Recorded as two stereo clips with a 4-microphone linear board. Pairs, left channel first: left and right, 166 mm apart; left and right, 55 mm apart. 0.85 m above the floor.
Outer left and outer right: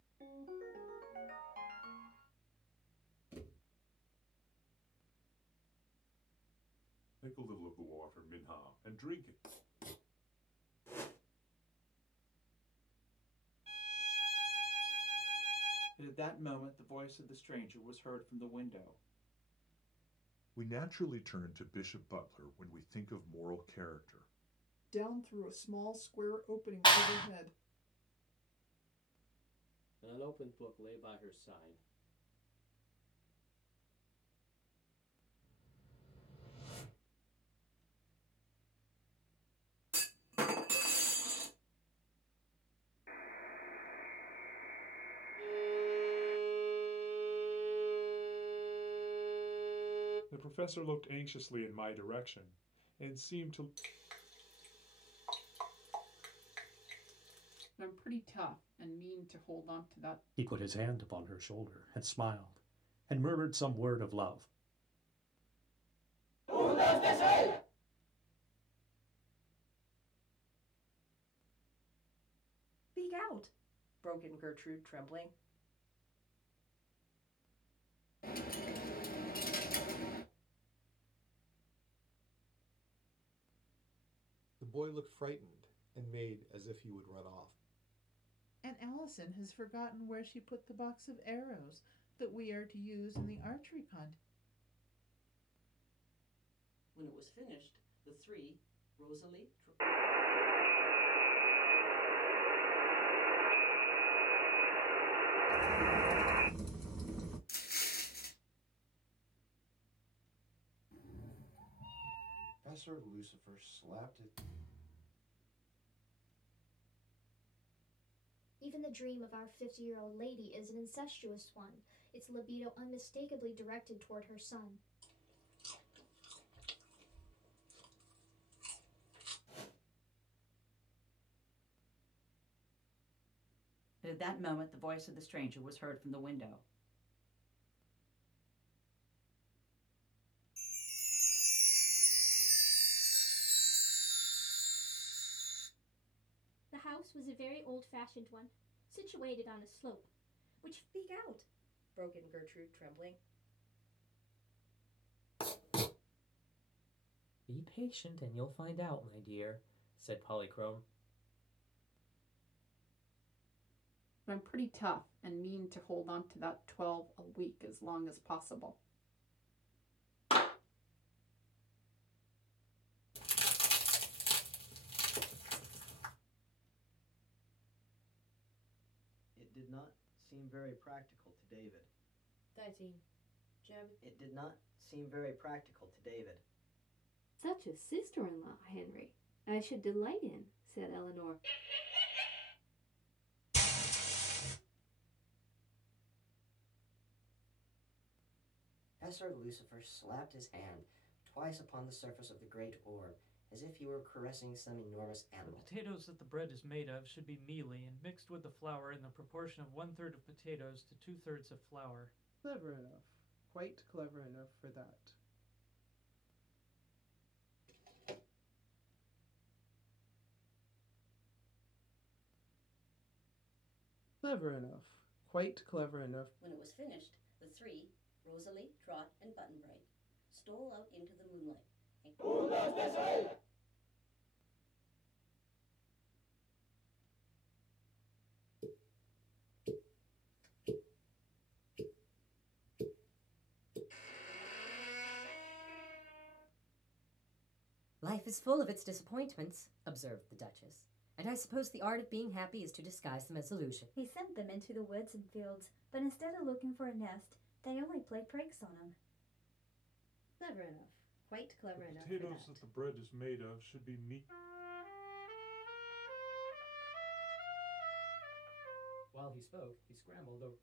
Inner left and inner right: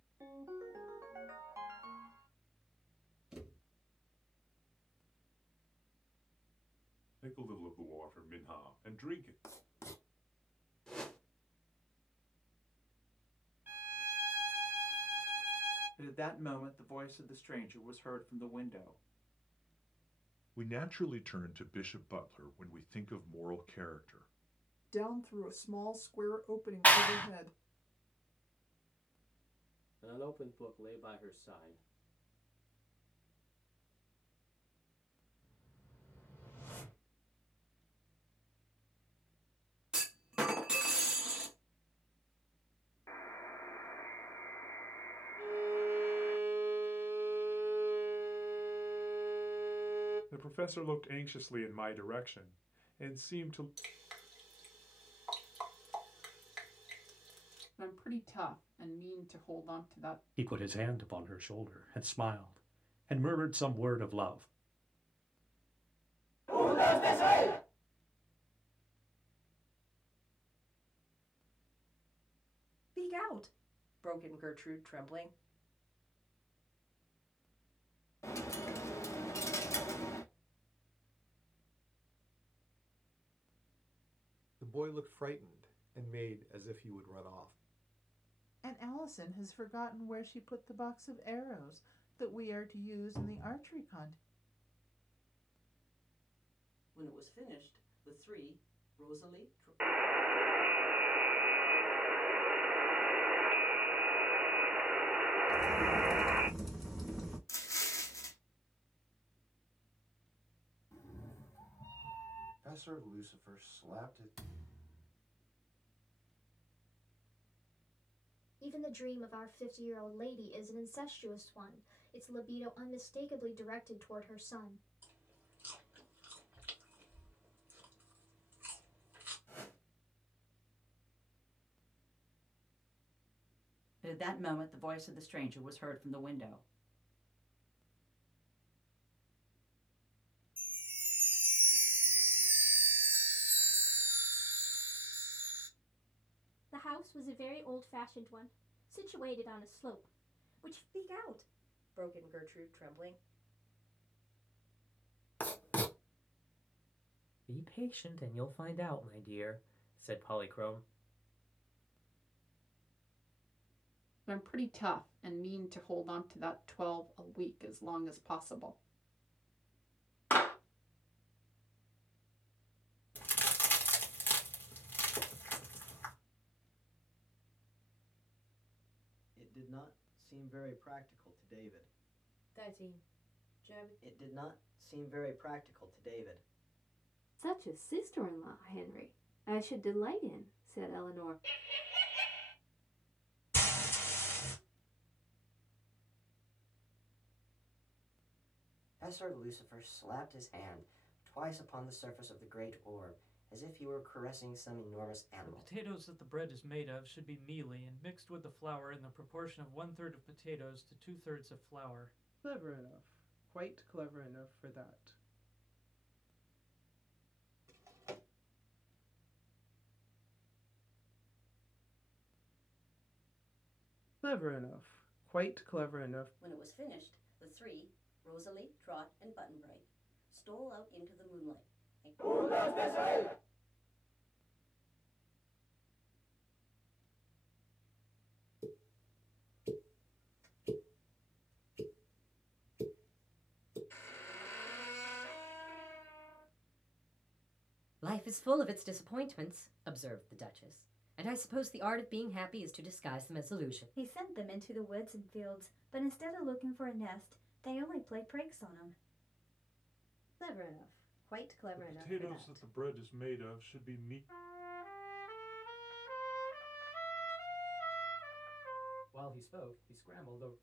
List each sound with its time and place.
0.2 s a ringtone: 60° right (ahead or behind), 0.8 m
3.3 s a thud: 10° right (ahead or behind), 1.1 m
7.2 s a man speaking: 25° left (ahead or behind), 1.1 m
9.4 s writing: 55° left (ahead or behind), 0.7 m
10.9 s a whoosh: 15° left (ahead or behind), 0.6 m
13.7 s a violin: 35° right (ahead or behind), 1.0 m
16.0 s a woman speaking: 40° left (ahead or behind), 1.0 m
20.6 s a man speaking: 20° left (ahead or behind), 0.5 m
24.9 s a woman speaking: 45° left (ahead or behind), 0.9 m
26.8 s a clap: 30° left (ahead or behind), 0.6 m
30.0 s a man speaking: 50° left (ahead or behind), 0.9 m
35.4 s a whoosh: 35° left (ahead or behind), 1.3 m
39.9 s a clunk: 15° right (ahead or behind), 1.1 m
43.1 s a buzzer: 60° left (ahead or behind), 0.6 m
45.4 s a violin: 40° right (ahead or behind), 0.6 m
50.3 s a man speaking: 35° left (ahead or behind), 0.6 m
53.8 s dripping: 5° right (ahead or behind), 1.2 m
57.8 s a woman speaking: 60° left (ahead or behind), 1.6 m
60.4 s a man speaking: 25° right (ahead or behind), 0.5 m
66.5 s a shout: 40° left (ahead or behind), 1.7 m
73.0 s a woman speaking: 10° left (ahead or behind), 1.2 m
78.2 s a dropped coin: 60° left (ahead or behind), 0.5 m
84.6 s a man speaking: 35° right (ahead or behind), 0.5 m
88.6 s a woman speaking: 60° left (ahead or behind), 0.7 m
93.2 s a cupboard door: 60° left (ahead or behind), 1.8 m
97.0 s a woman speaking: 50° left (ahead or behind), 1.8 m
99.8 s a buzzer: 20° right (ahead or behind), 0.7 m
105.5 s a crack: centre (ahead or behind), 1.7 m
107.5 s an explosion: 70° left (ahead or behind), 0.6 m
110.9 s a cat meowing: 65° left (ahead or behind), 0.6 m
112.6 s a man speaking: 45° right (ahead or behind), 1.3 m
114.4 s a thud: centre (ahead or behind), 1.6 m
118.6 s a woman speaking: 55° left (ahead or behind), 1.1 m
125.0 s chewing: 35° right (ahead or behind), 1.3 m
129.5 s a whoosh: 40° left (ahead or behind), 1.4 m
134.0 s a woman speaking: centre (ahead or behind), 1.0 m
140.6 s a chime: 40° right (ahead or behind), 0.8 m
146.7 s a woman speaking: 60° left (ahead or behind), 0.6 m
150.9 s a woman speaking: 60° right (ahead or behind), 1.0 m
155.4 s writing: 30° left (ahead or behind), 0.8 m
157.5 s a man speaking: 30° left (ahead or behind), 0.6 m
164.3 s a woman speaking: 15° left (ahead or behind), 1.0 m
170.3 s a clap: 35° left (ahead or behind), 1.1 m
173.2 s a crack: 35° left (ahead or behind), 1.3 m
179.4 s a man speaking: 5° left (ahead or behind), 1.2 m
182.6 s a woman speaking: 45° left (ahead or behind), 1.1 m
184.0 s a man speaking: centre (ahead or behind), 1.7 m
187.4 s a woman speaking: 50° left (ahead or behind), 1.1 m
191.4 s laughter: 65° left (ahead or behind), 1.6 m
193.5 s frying: 40° left (ahead or behind), 1.5 m
199.0 s a man speaking: 55° left (ahead or behind), 1.8 m
205.5 s a man speaking: 5° left (ahead or behind), 0.7 m
212.4 s a woman speaking: 25° right (ahead or behind), 0.5 m
217.7 s a drawer: 60° right (ahead or behind), 0.9 m
224.2 s a woman speaking: 30° left (ahead or behind), 0.5 m
226.4 s a woman speaking: 50° left (ahead or behind), 1.7 m
232.2 s a shout: 40° left (ahead or behind), 1.0 m
238.6 s a pop: 55° right (ahead or behind), 1.2 m
243.9 s a squeak: 45° left (ahead or behind), 1.2 m
248.0 s a man speaking: 20° right (ahead or behind), 0.7 m
254.0 s a woman speaking: 15° left (ahead or behind), 1.4 m
260.4 s a woman speaking: 60° left (ahead or behind), 1.0 m
261.8 s a man speaking: 5° left (ahead or behind), 0.9 m
264.3 s a trumpet: 55° left (ahead or behind), 1.0 m
269.1 s a man speaking: 50° left (ahead or behind), 1.4 m